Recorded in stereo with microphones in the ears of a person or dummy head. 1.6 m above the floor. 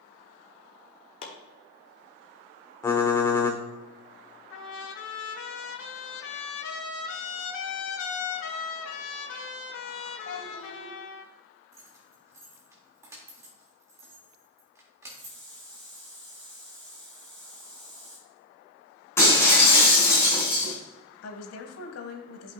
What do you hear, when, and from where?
1.2 s chopping: 45° left (ahead or behind), 1.4 m
2.8 s typing on a keyboard: 20° left (ahead or behind), 0.9 m
4.5 s a trumpet: 80° left, 1.1 m
10.2 s a child speaking: 60° left (ahead or behind), 3 m
11.7 s keys jangling: 15° right (ahead or behind), 1.8 m
15.2 s a hiss: 35° right (ahead or behind), 3.5 m
19.2 s breaking glass: 15° left (ahead or behind), 4 m
21.2 s a woman speaking: 85° left, 1.4 m